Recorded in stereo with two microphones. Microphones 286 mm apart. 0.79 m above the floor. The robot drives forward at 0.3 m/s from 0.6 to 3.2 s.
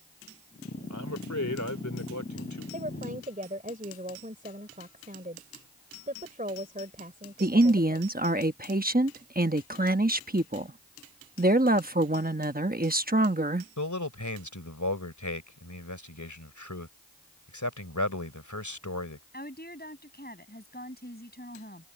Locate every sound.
0.9 s a man speaking: 75° left (ahead or behind)
2.7 s a woman speaking: 30° right (ahead or behind)
7.4 s a woman speaking: 30° right (ahead or behind)
13.8 s a man speaking: 80° left
19.3 s a woman speaking: 35° left (ahead or behind)